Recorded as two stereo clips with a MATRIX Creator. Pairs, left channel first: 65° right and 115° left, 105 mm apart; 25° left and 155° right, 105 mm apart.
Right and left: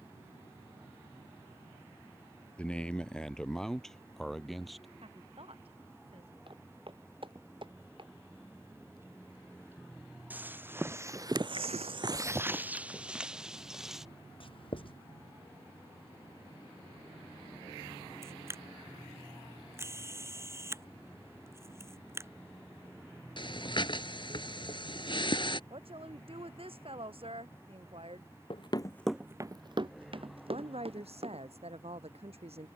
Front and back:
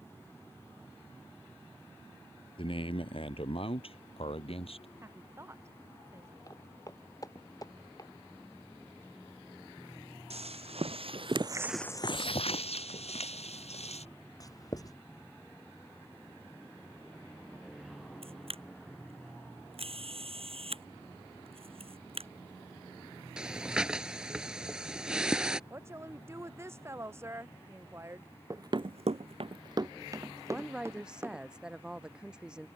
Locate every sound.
2.6 s a man speaking: 10° left; by 4.9 s 25° left
5.0 s a woman speaking: 135° left
6.5 s footsteps: 80° left; by 8.1 s 75° left
10.3 s footsteps: 175° right; by 14.1 s 25° left
14.4 s writing: 35° right
18.2 s a camera shutter: straight behind
23.4 s breathing: 75° right
25.7 s a woman speaking: 135° left
28.5 s running footsteps: 100° right; by 31.4 s 135° left
30.5 s a woman speaking: 120° left